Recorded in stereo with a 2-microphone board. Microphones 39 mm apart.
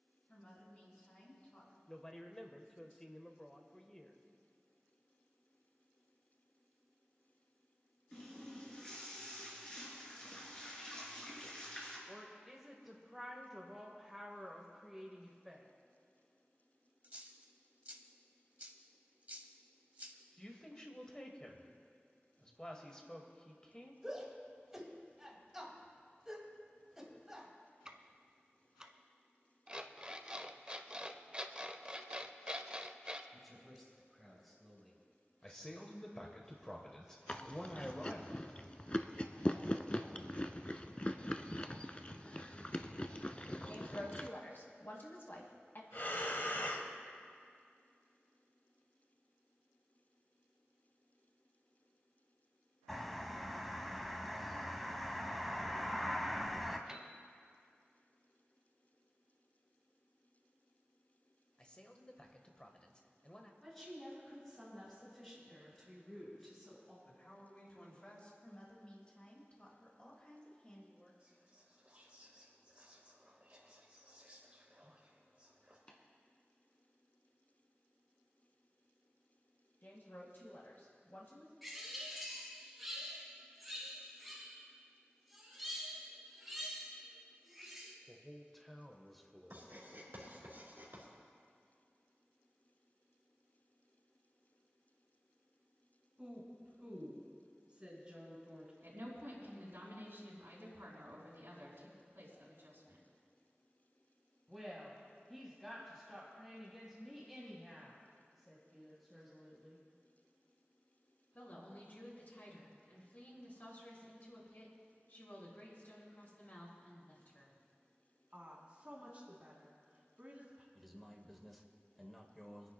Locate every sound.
0.3 s a woman speaking: 35° left (ahead or behind), 4 m
1.9 s a man speaking: 15° left (ahead or behind), 1.0 m
8.1 s a running tap: 25° left (ahead or behind), 2.5 m
12.1 s a woman speaking: 5° right (ahead or behind), 1.2 m
17.0 s a dropped coin: 40° right (ahead or behind), 0.9 m
20.4 s a woman speaking: 20° left (ahead or behind), 1.4 m
24.0 s a shout: 10° right (ahead or behind), 2 m
27.9 s ticking: 15° right (ahead or behind), 0.8 m
29.7 s an alarm clock: 25° right (ahead or behind), 0.6 m
33.3 s a man speaking: 5° left (ahead or behind), 2.5 m
35.4 s a man speaking: 15° left (ahead or behind), 1.0 m
37.3 s chewing: 30° left (ahead or behind), 0.6 m
43.7 s a woman speaking: 60° left (ahead or behind), 1.8 m
45.9 s breathing: 55° left (ahead or behind), 1.1 m
52.9 s a bird: centre (ahead or behind), 0.8 m
56.9 s a piano: 15° right (ahead or behind), 1.1 m
61.6 s a man speaking: 25° left (ahead or behind), 1.1 m
63.6 s a woman speaking: 10° left (ahead or behind), 5 m
67.0 s a man speaking: 30° left (ahead or behind), 3.5 m
68.4 s a woman speaking: 30° left (ahead or behind), 1.6 m
71.2 s whispering: 35° right (ahead or behind), 1.2 m
75.9 s tapping: 30° left (ahead or behind), 1.6 m
79.8 s a woman speaking: 60° left (ahead or behind), 1.6 m
81.6 s a bird: centre (ahead or behind), 2 m
88.1 s a man speaking: 5° left (ahead or behind), 0.9 m
89.5 s writing: 55° right (ahead or behind), 4 m
96.2 s a woman speaking: 25° right (ahead or behind), 4 m
98.8 s a woman speaking: 70° right (ahead or behind), 4 m
104.5 s a woman speaking: centre (ahead or behind), 2 m
111.3 s a woman speaking: 50° left (ahead or behind), 3.5 m
118.3 s a woman speaking: 35° right (ahead or behind), 2.5 m
120.8 s a man speaking: 5° left (ahead or behind), 1.2 m